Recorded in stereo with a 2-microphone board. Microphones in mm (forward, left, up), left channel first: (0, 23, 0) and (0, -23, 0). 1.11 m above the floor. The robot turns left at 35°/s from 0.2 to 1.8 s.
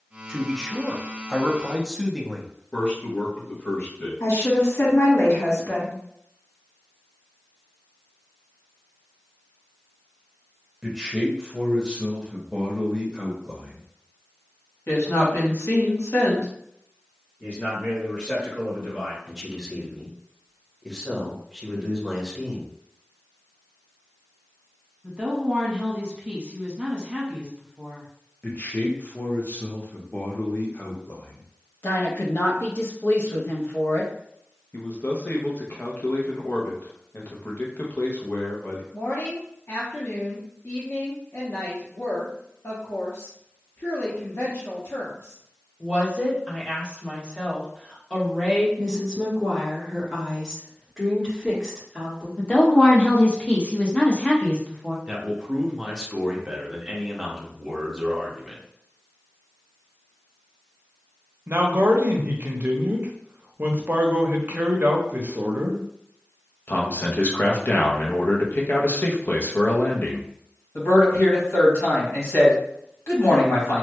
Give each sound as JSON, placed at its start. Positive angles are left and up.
{"t": 0.3, "sound": "a man speaking", "side_deg": -15, "distance_m": 0.6}
{"t": 2.7, "sound": "a man speaking", "side_deg": 25, "distance_m": 1.0}
{"t": 4.2, "sound": "a woman speaking", "side_deg": 65, "distance_m": 1.5}
{"t": 10.8, "sound": "a man speaking", "side_deg": -10, "distance_m": 0.8}
{"t": 14.9, "sound": "a woman speaking", "side_deg": 75, "distance_m": 1.3}
{"t": 17.4, "sound": "a man speaking", "side_deg": 20, "distance_m": 1.9}
{"t": 19.3, "sound": "a man speaking", "side_deg": -5, "distance_m": 1.1}
{"t": 25.0, "sound": "a woman speaking", "side_deg": -20, "distance_m": 1.1}
{"t": 28.4, "sound": "a man speaking", "side_deg": 40, "distance_m": 0.8}
{"t": 31.8, "sound": "a woman speaking", "side_deg": 55, "distance_m": 0.9}
{"t": 34.7, "sound": "a man speaking", "side_deg": 40, "distance_m": 0.7}
{"t": 38.9, "sound": "a woman speaking", "side_deg": 60, "distance_m": 0.8}
{"t": 45.8, "sound": "a woman speaking", "side_deg": 15, "distance_m": 1.4}
{"t": 48.8, "sound": "a woman speaking", "side_deg": 0, "distance_m": 2.0}
{"t": 52.4, "sound": "a woman speaking", "side_deg": 30, "distance_m": 0.7}
{"t": 55.1, "sound": "a man speaking", "side_deg": -15, "distance_m": 0.8}
{"t": 61.5, "sound": "a man speaking", "side_deg": -45, "distance_m": 0.7}
{"t": 66.7, "sound": "a man speaking", "side_deg": 45, "distance_m": 0.7}
{"t": 70.8, "sound": "a man speaking", "side_deg": 65, "distance_m": 1.4}